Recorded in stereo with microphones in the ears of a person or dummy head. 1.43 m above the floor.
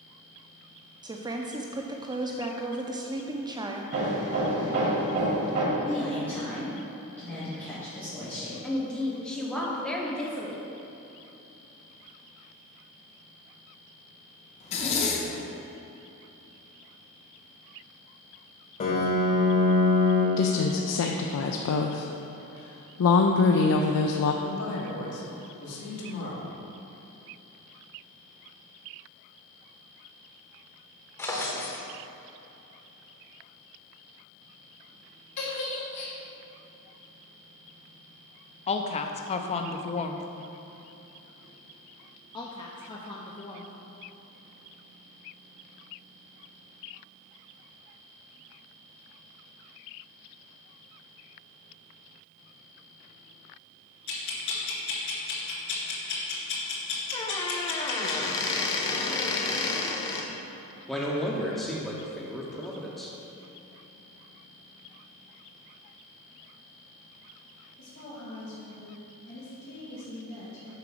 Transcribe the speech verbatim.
Sir Francis put the clothes back over the sleeping child. We have time, commanded Count Persuasion. And indeed, she walked very dizzily. Distance sanctifies both. Long brooding over those long... Goodbye, boys. We'll see you tomorrow. All cats are fond of warmth. All cats are fond of warmth. Why, no wonder it seemed like the finger of Providence.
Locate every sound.
1.0 s a woman speaking: 25° right (ahead or behind), 0.6 m
3.9 s hammering: 60° right (ahead or behind), 1.5 m
5.8 s a woman speaking: 15° left (ahead or behind), 2 m
8.6 s a woman speaking: 10° left (ahead or behind), 1.3 m
14.6 s a zipper: 40° left (ahead or behind), 1.1 m
18.8 s a piano: 35° left (ahead or behind), 1.2 m
20.4 s a woman speaking: 75° left (ahead or behind), 0.5 m
24.4 s a man speaking: 80° left, 2 m
31.2 s a drawer: 10° left (ahead or behind), 0.9 m
35.4 s a giggle: 55° left (ahead or behind), 1.5 m
38.7 s a woman speaking: 25° left (ahead or behind), 0.5 m
42.3 s a woman speaking: 20° left (ahead or behind), 0.5 m
54.1 s ticking: 65° left (ahead or behind), 2.5 m
57.1 s a squeak: 25° left (ahead or behind), 0.8 m
60.9 s a man speaking: centre (ahead or behind), 0.7 m
67.8 s a woman speaking: 75° left (ahead or behind), 1.7 m